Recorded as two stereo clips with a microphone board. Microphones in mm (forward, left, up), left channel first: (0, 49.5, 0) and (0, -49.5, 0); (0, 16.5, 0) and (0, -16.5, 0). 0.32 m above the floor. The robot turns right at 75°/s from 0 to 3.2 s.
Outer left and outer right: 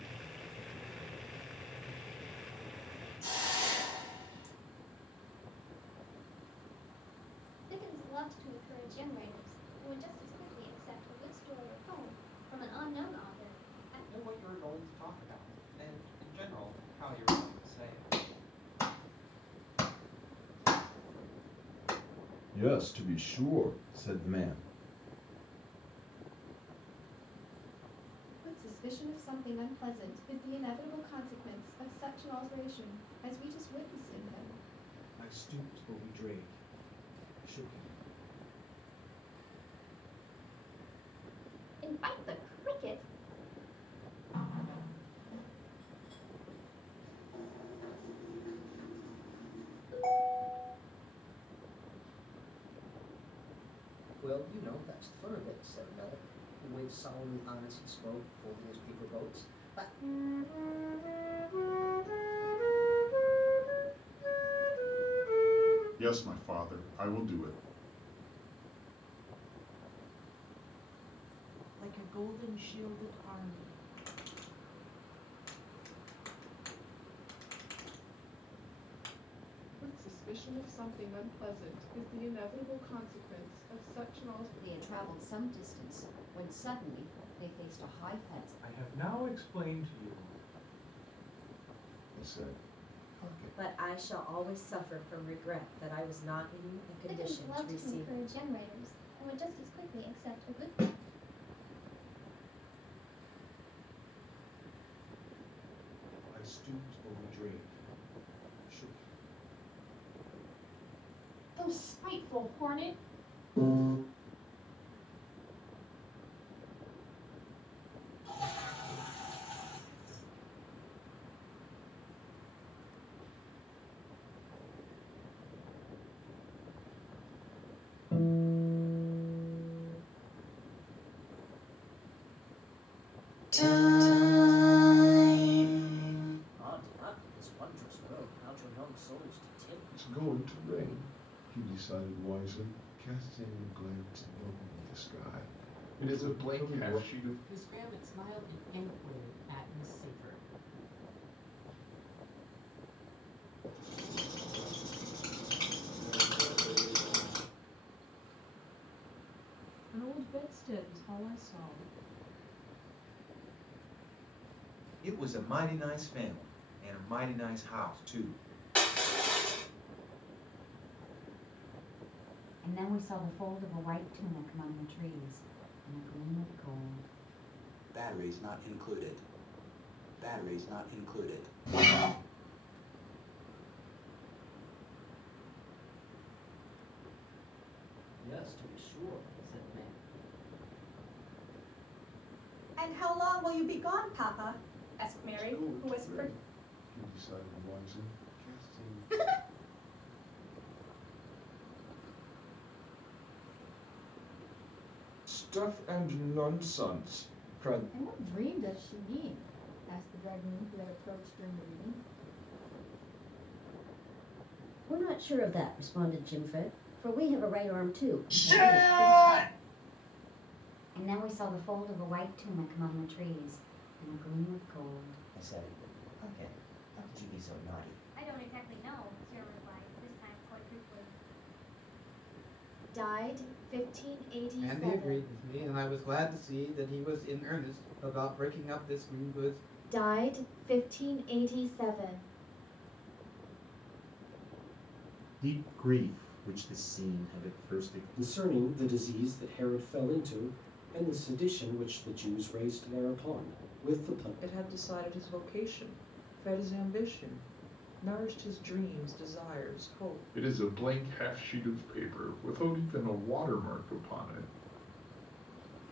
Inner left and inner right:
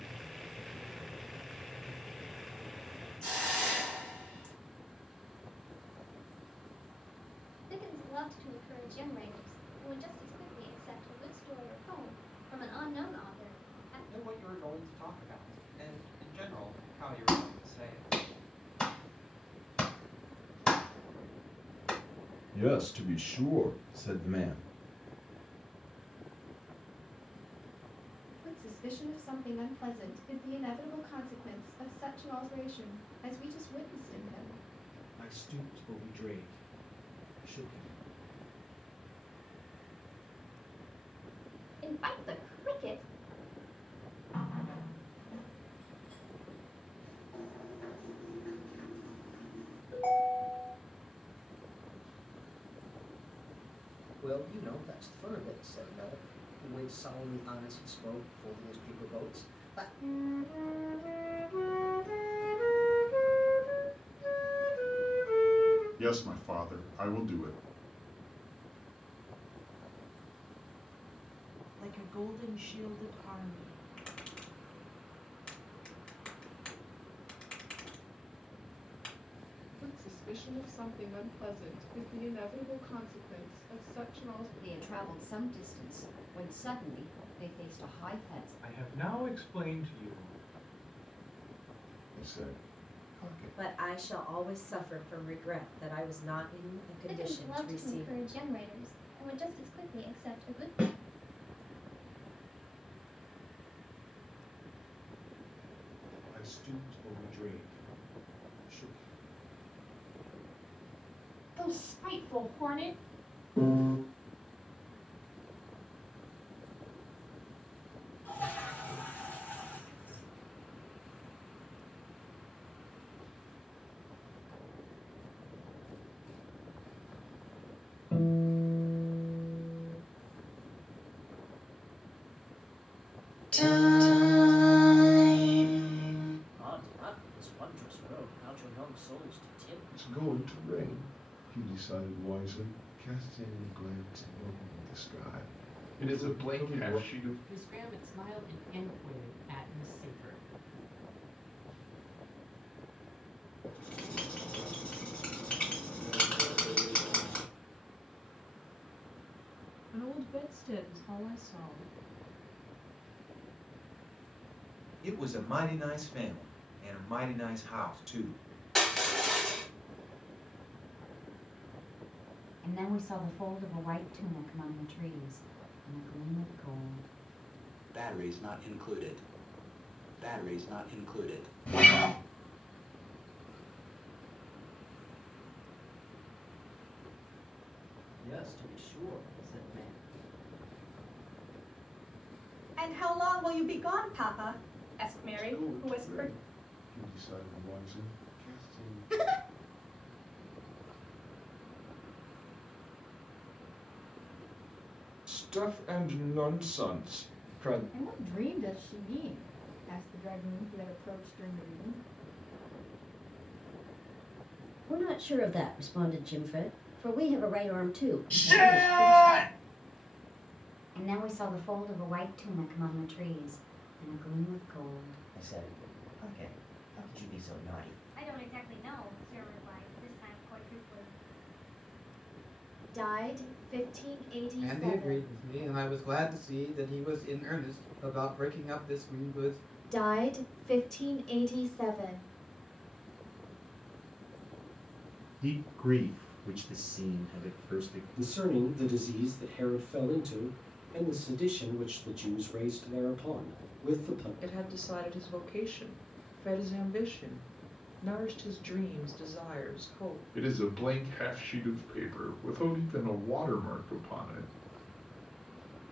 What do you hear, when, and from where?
3.2 s a hiss: 30° left (ahead or behind), 1.6 m
7.7 s a woman speaking: 45° left (ahead or behind), 2 m
14.1 s a man speaking: 30° left (ahead or behind), 2 m
17.3 s a clap: 30° left (ahead or behind), 1.4 m
22.5 s a man speaking: 10° left (ahead or behind), 1.5 m
28.4 s a woman speaking: 30° left (ahead or behind), 1.6 m
35.2 s a man speaking: 20° left (ahead or behind), 1.4 m
41.8 s a woman speaking: 5° right (ahead or behind), 0.9 m
44.3 s a running tap: 55° left (ahead or behind), 1.6 m
49.9 s a ringtone: 65° left (ahead or behind), 2 m
54.2 s a man speaking: 20° left (ahead or behind), 1.3 m
60.0 s a flute: 30° left (ahead or behind), 1.1 m
66.0 s a man speaking: 10° right (ahead or behind), 1.2 m
71.8 s a woman speaking: 20° right (ahead or behind), 1.3 m
74.0 s tapping: 35° left (ahead or behind), 1.5 m
79.8 s a woman speaking: 10° right (ahead or behind), 0.9 m
84.6 s a woman speaking: 40° left (ahead or behind), 1.3 m
88.6 s a man speaking: 40° left (ahead or behind), 2 m
92.2 s a man speaking: 50° left (ahead or behind), 1.7 m
93.6 s a woman speaking: 10° left (ahead or behind), 1.0 m
97.1 s a woman speaking: 35° right (ahead or behind), 1.0 m
100.8 s a snare drum: 25° right (ahead or behind), 1.7 m
106.3 s a man speaking: 5° right (ahead or behind), 1.0 m
111.6 s a woman speaking: 55° left (ahead or behind), 2 m
113.6 s a piano: 60° left (ahead or behind), 1.8 m
118.2 s a toilet flushing: 80° left, 1.8 m
128.1 s a guitar: 50° left (ahead or behind), 1.9 m
133.5 s singing: 30° left (ahead or behind), 1.1 m
136.6 s a man speaking: 30° right (ahead or behind), 1.2 m
139.9 s a man speaking: 5° left (ahead or behind), 1.0 m
146.0 s a man speaking: 50° left (ahead or behind), 1.4 m
147.5 s a man speaking: 35° right (ahead or behind), 1.8 m
153.6 s writing: 40° left (ahead or behind), 1.7 m
159.9 s a woman speaking: 10° left (ahead or behind), 2.0 m
165.0 s a man speaking: 10° right (ahead or behind), 0.9 m
168.8 s crushing: 15° left (ahead or behind), 1.1 m
172.6 s a woman speaking: 20° left (ahead or behind), 2.5 m
177.9 s breathing: 30° right (ahead or behind), 0.5 m
181.7 s a guitar: 45° left (ahead or behind), 0.9 m
188.2 s a man speaking: 20° left (ahead or behind), 2 m
192.8 s a woman speaking: 30° right (ahead or behind), 1.2 m
195.3 s a man speaking: 10° right (ahead or behind), 1.2 m
199.1 s a giggle: 20° right (ahead or behind), 0.6 m
205.3 s a man speaking: 25° right (ahead or behind), 0.9 m
207.9 s a woman speaking: 45° left (ahead or behind), 2 m
214.9 s a woman speaking: 20° right (ahead or behind), 1.0 m
218.3 s a shout: 55° left (ahead or behind), 2.5 m
220.9 s a woman speaking: 15° left (ahead or behind), 1.7 m
225.3 s a man speaking: 40° left (ahead or behind), 1.4 m
228.2 s a woman speaking: 30° left (ahead or behind), 2.5 m
232.9 s a woman speaking: centre (ahead or behind), 1.0 m
234.6 s a man speaking: 15° right (ahead or behind), 1.6 m
239.9 s a woman speaking: 20° left (ahead or behind), 1.0 m
245.4 s a man speaking: 30° right (ahead or behind), 1.7 m
248.2 s a man speaking: 15° right (ahead or behind), 1.1 m
254.4 s a woman speaking: 30° left (ahead or behind), 1.0 m
260.3 s a man speaking: 15° left (ahead or behind), 2 m